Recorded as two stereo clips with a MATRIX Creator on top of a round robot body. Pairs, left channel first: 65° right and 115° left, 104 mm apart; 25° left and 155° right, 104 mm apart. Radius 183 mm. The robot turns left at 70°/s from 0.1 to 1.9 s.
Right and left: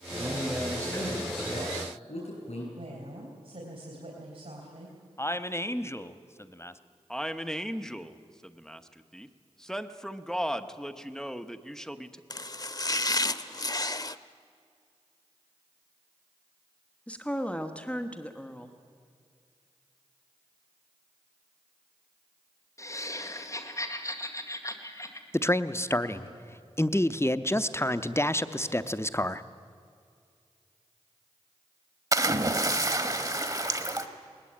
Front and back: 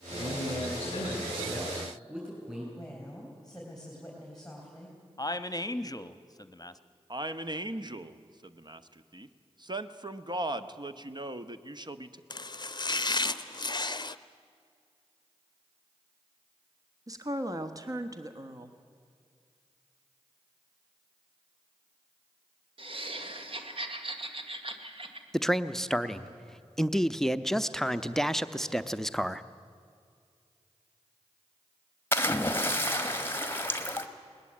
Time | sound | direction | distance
0.1 | a man speaking | 45° left | 9 m
2.8 | a woman speaking | 110° left | 3.5 m
5.2 | a man speaking | 15° right | 1.0 m
7.1 | a man speaking | 150° right | 1.1 m
12.3 | chopping | 20° right | 0.7 m
17.1 | a woman speaking | 140° right | 1.4 m
22.8 | laughter | 125° right | 2 m
25.3 | a man speaking | 55° right | 0.8 m
32.1 | a splash | 80° left | 1.5 m